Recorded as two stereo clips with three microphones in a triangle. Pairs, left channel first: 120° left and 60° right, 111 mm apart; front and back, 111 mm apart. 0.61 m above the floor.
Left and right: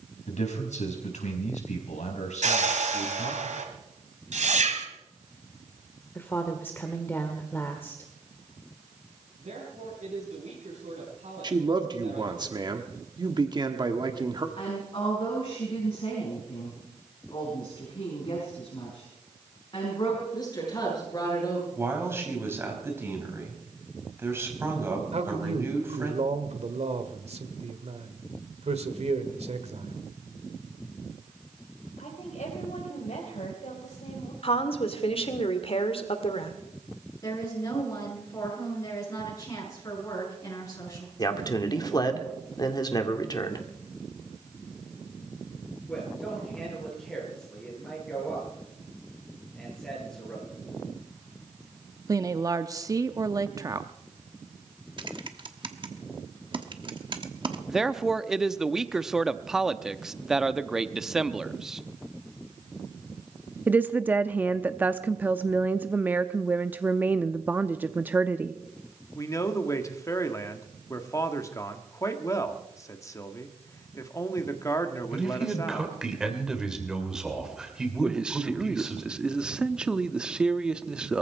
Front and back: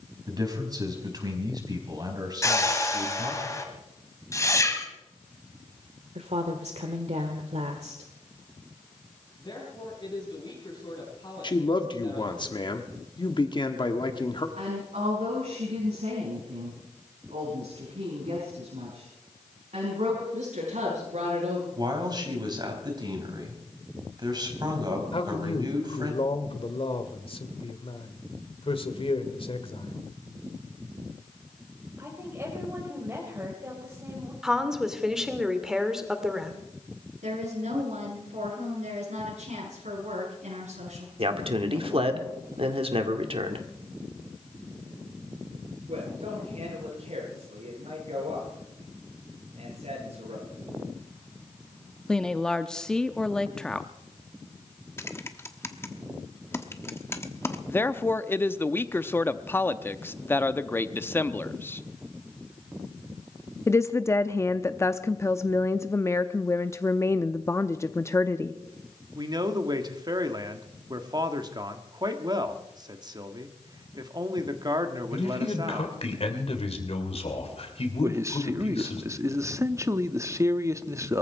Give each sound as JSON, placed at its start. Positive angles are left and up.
{"t": 0.3, "sound": "a man speaking", "azimuth_deg": 125, "distance_m": 4.0}
{"t": 2.4, "sound": "a whoosh", "azimuth_deg": -65, "distance_m": 2.0}
{"t": 6.2, "sound": "a woman speaking", "azimuth_deg": -170, "distance_m": 1.5}
{"t": 9.4, "sound": "a man speaking", "azimuth_deg": -50, "distance_m": 6.5}
{"t": 11.4, "sound": "a man speaking", "azimuth_deg": -25, "distance_m": 1.4}
{"t": 14.6, "sound": "a woman speaking", "azimuth_deg": 165, "distance_m": 6.0}
{"t": 20.3, "sound": "a woman speaking", "azimuth_deg": 175, "distance_m": 9.0}
{"t": 21.8, "sound": "a man speaking", "azimuth_deg": -130, "distance_m": 4.5}
{"t": 25.1, "sound": "a man speaking", "azimuth_deg": -40, "distance_m": 1.7}
{"t": 32.0, "sound": "a woman speaking", "azimuth_deg": 110, "distance_m": 3.5}
{"t": 34.4, "sound": "a woman speaking", "azimuth_deg": 95, "distance_m": 2.0}
{"t": 37.2, "sound": "a woman speaking", "azimuth_deg": 180, "distance_m": 9.0}
{"t": 41.2, "sound": "a man speaking", "azimuth_deg": 165, "distance_m": 1.8}
{"t": 45.9, "sound": "a man speaking", "azimuth_deg": -155, "distance_m": 10.0}
{"t": 52.1, "sound": "a woman speaking", "azimuth_deg": -80, "distance_m": 0.6}
{"t": 55.0, "sound": "typing on a keyboard", "azimuth_deg": -60, "distance_m": 1.1}
{"t": 57.7, "sound": "a man speaking", "azimuth_deg": 15, "distance_m": 0.6}
{"t": 63.7, "sound": "a woman speaking", "azimuth_deg": -10, "distance_m": 0.6}
{"t": 69.2, "sound": "a man speaking", "azimuth_deg": 165, "distance_m": 1.5}
{"t": 75.1, "sound": "a man speaking", "azimuth_deg": 25, "distance_m": 2.5}
{"t": 78.0, "sound": "a man speaking", "azimuth_deg": -135, "distance_m": 0.8}